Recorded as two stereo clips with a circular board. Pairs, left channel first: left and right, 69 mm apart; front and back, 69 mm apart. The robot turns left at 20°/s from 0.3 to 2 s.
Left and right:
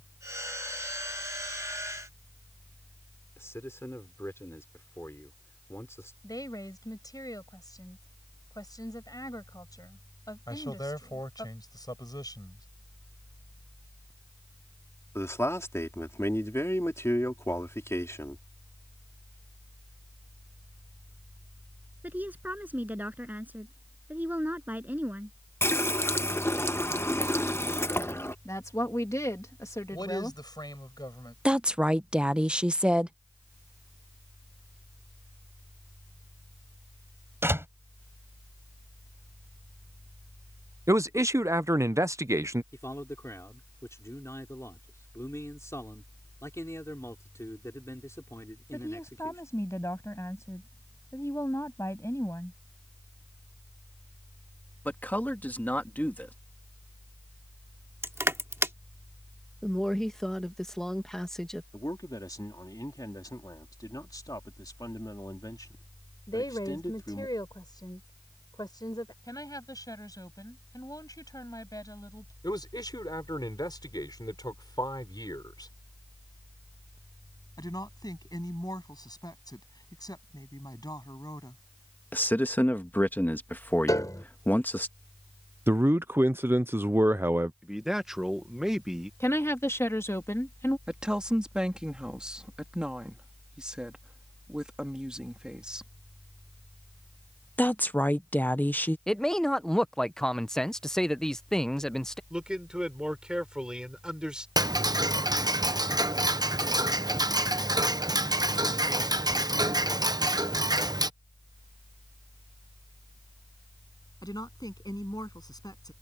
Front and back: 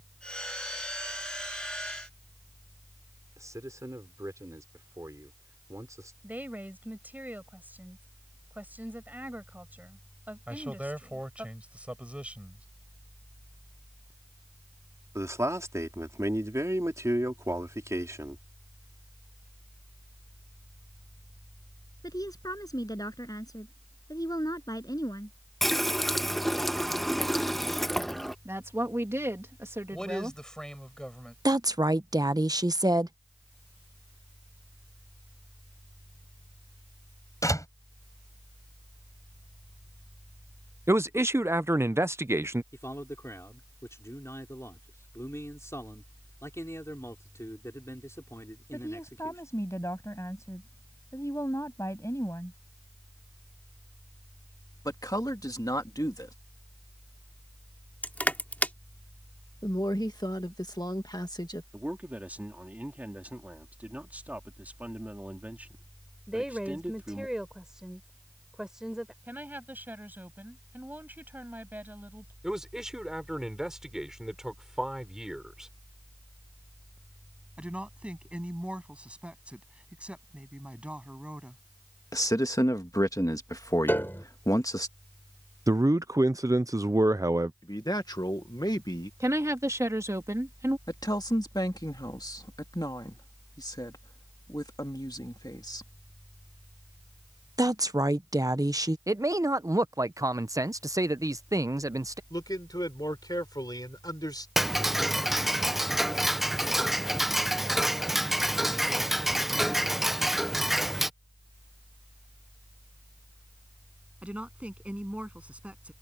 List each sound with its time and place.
3.4 s a man speaking: 140° left
6.2 s a woman speaking: 115° left
10.5 s a man speaking: 110° left
15.2 s a man speaking: 140° left
22.0 s a woman speaking: 25° right
25.6 s a running tap: 85° left
28.4 s a woman speaking: 130° left
29.9 s a man speaking: 80° left
31.4 s a woman speaking: 165° right
37.4 s a door slam: 35° right
40.9 s a man speaking: 130° right
42.7 s a man speaking: 45° left
48.7 s a woman speaking: 45° left
54.9 s a man speaking: 25° left
58.0 s crushing: 55° right
59.6 s a woman speaking: 10° left
61.7 s a man speaking: 115° left
66.3 s a woman speaking: 100° left
69.2 s a woman speaking: 120° left
72.4 s a man speaking: 100° left
77.6 s a woman speaking: 105° left
82.1 s a man speaking: 30° left
83.9 s a piano: 60° left
85.7 s a man speaking: 145° right
87.6 s a man speaking: 5° right
89.2 s a woman speaking: 140° left
90.9 s a woman speaking: 10° right
97.6 s a woman speaking: 155° left
99.1 s a man speaking: 170° left
102.3 s a man speaking: 10° right
104.6 s ticking: 95° right
114.2 s a woman speaking: 110° left